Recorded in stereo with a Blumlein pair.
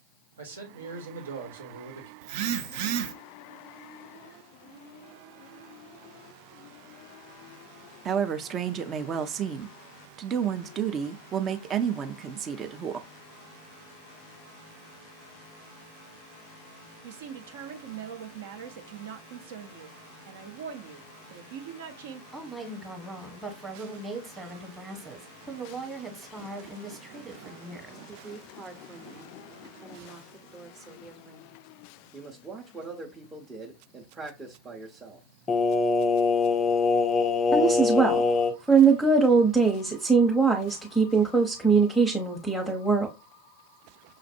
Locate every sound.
0.4 s a man speaking: 65° right, 1.4 m
2.2 s a phone buzzing: 50° right, 0.5 m
8.1 s a woman speaking: 30° right, 0.6 m
17.0 s a woman speaking: 55° right, 0.9 m
22.3 s a woman speaking: 10° right, 1.4 m
28.1 s a woman speaking: 25° right, 1.1 m
32.1 s a man speaking: 20° right, 0.9 m
35.5 s singing: 15° left, 0.7 m
37.5 s a woman speaking: straight ahead, 0.9 m